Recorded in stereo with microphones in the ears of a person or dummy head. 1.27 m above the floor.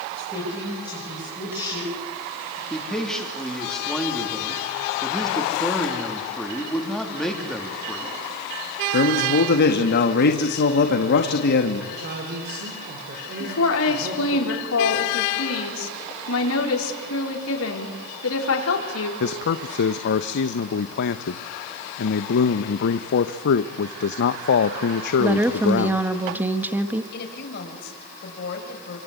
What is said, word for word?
Speaking to his good sheep, he patiently explained to them that his declaring them free would not make them free. Herman's whole division now raised itself up and rushed at the enemy. Before I explain, recall, if you please, my notice clearly given, that if I helped you... His purposes are seasonably planted, and they bloom and bring forth fruit which does not fall prematurely Letter to the ground. Letter from the Honorable Jane Champion. In a few moments, the board had broken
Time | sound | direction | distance
0.1 | a woman speaking | 10° right (ahead or behind) | 7 m
2.7 | a man speaking | 5° left (ahead or behind) | 3 m
8.9 | a man speaking | 60° left (ahead or behind) | 1.9 m
11.9 | a man speaking | 60° right (ahead or behind) | 4.5 m
13.4 | a woman speaking | 80° left | 4 m
19.2 | a man speaking | 60° left (ahead or behind) | 0.9 m
25.2 | a woman speaking | 10° right (ahead or behind) | 1.8 m
27.1 | a woman speaking | 60° left (ahead or behind) | 5.5 m